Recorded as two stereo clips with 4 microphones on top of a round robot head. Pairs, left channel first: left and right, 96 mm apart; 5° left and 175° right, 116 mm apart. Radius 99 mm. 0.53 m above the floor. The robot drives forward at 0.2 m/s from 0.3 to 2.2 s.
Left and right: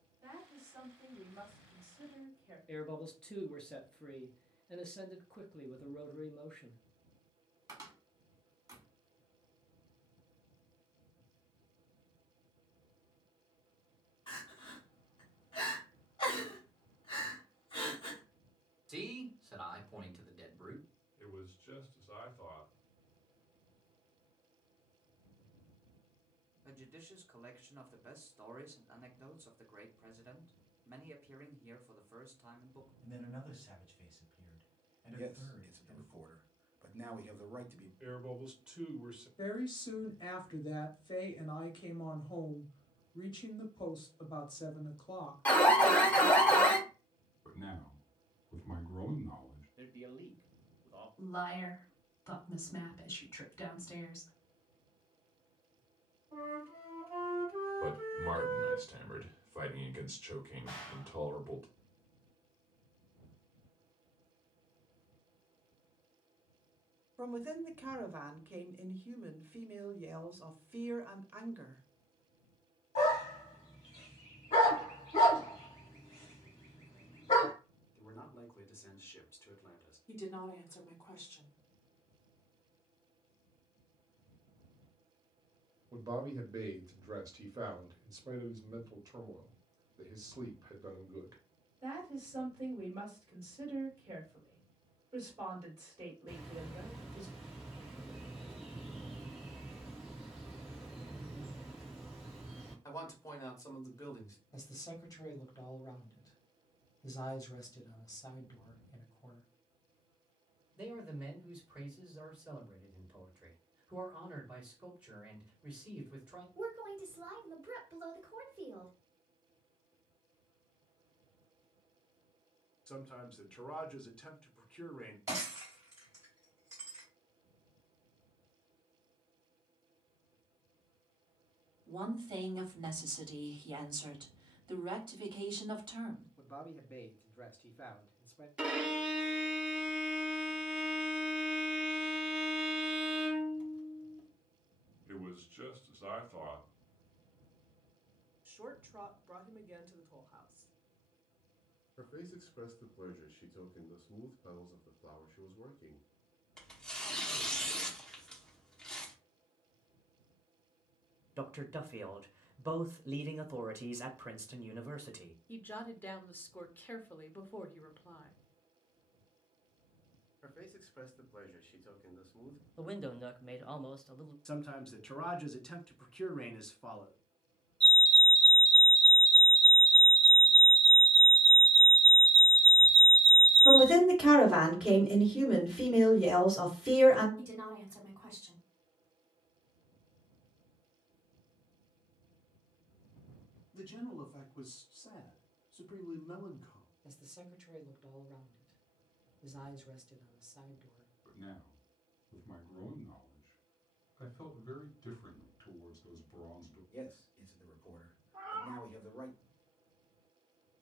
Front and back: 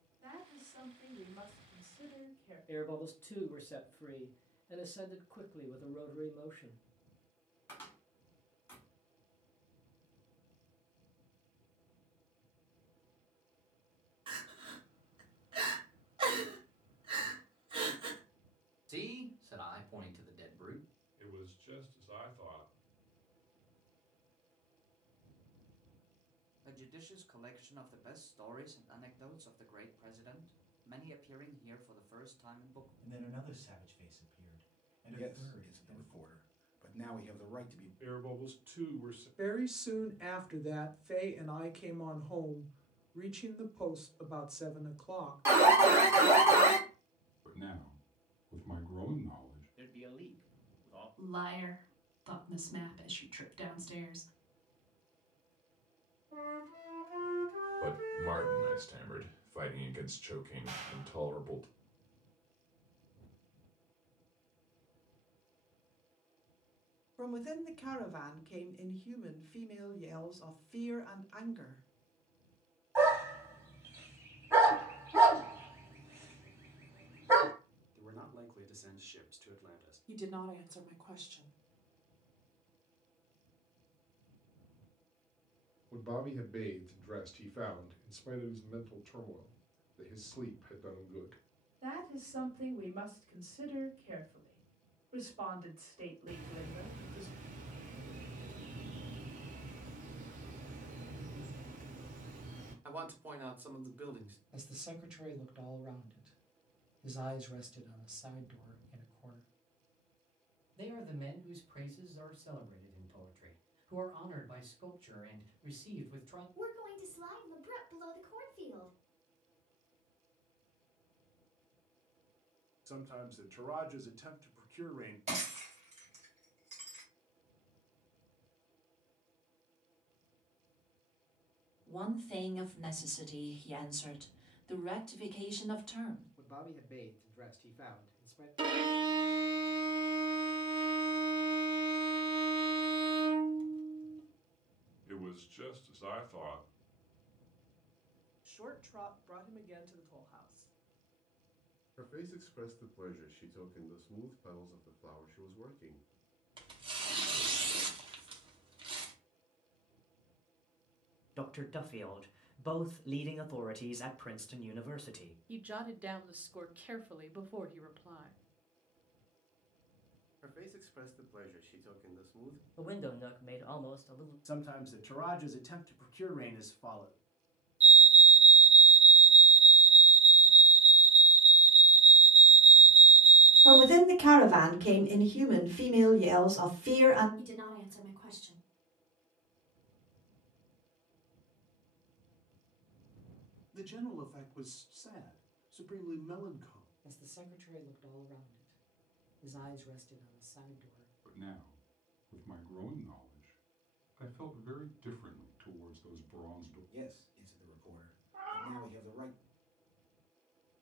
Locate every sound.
0.2 s a woman speaking: 140° right, 1.8 m; by 2.6 s 145° right, 2 m
2.7 s a man speaking: 25° left, 1.3 m
7.7 s a cupboard door: 65° right, 1.0 m
14.3 s crying: 135° left, 0.8 m
18.9 s a man speaking: 170° right, 1.2 m
21.2 s a man speaking: 150° left, 1.7 m
26.6 s a man speaking: 145° right, 0.8 m
33.0 s a man speaking: 160° right, 1.8 m
35.1 s a man speaking: 60° right, 0.7 m
38.0 s a man speaking: 145° right, 1.2 m
39.4 s a woman speaking: 100° left, 1.1 m
45.5 s an alarm: 145° left, 1.3 m
47.5 s a man speaking: 145° left, 1.9 m
49.8 s a man speaking: 90° right, 0.9 m
51.2 s a woman speaking: 145° left, 1.9 m
56.3 s a flute: 135° right, 1.6 m
57.8 s a man speaking: 145° right, 1.7 m
60.6 s a gunshot: 160° left, 0.6 m
67.2 s a woman speaking: 85° right, 0.8 m
73.0 s a dog barking: 115° left, 1.2 m
78.0 s a man speaking: 135° left, 1.1 m
80.1 s a woman speaking: 140° left, 0.9 m
85.9 s a man speaking: 85° right, 0.8 m
91.8 s a woman speaking: 145° right, 1.7 m
96.3 s a bird: 170° right, 0.6 m
102.8 s a man speaking: 115° left, 1.2 m
104.5 s a man speaking: 105° left, 1.6 m
110.8 s a man speaking: 160° right, 1.8 m
116.5 s a woman speaking: 135° right, 2 m
122.9 s a man speaking: 160° left, 0.9 m
125.3 s breaking glass: 150° right, 1.6 m
131.9 s a woman speaking: 85° right, 1.1 m
136.4 s a man speaking: 50° left, 1.2 m
138.6 s a violin: 160° right, 0.6 m
145.1 s a man speaking: 90° right, 1.0 m
148.4 s a woman speaking: 120° right, 0.7 m
152.0 s a man speaking: 70° left, 1.1 m
156.6 s tearing paper: 170° left, 0.8 m
161.4 s a man speaking: 80° right, 0.7 m
165.5 s a woman speaking: 125° left, 0.6 m
170.4 s a man speaking: 140° left, 0.8 m
172.8 s a man speaking: 15° left, 0.6 m
174.4 s a man speaking: 15° left, 0.9 m
177.8 s a fire alarm: 140° left, 1.7 m
183.7 s a woman speaking: 170° right, 1.5 m
187.4 s a woman speaking: 145° right, 2 m
193.7 s a man speaking: 95° left, 1.0 m
197.0 s a man speaking: 150° right, 1.0 m
201.2 s a man speaking: 110° left, 1.6 m
206.9 s a man speaking: 160° left, 1.6 m
208.3 s a cat meowing: 150° right, 0.7 m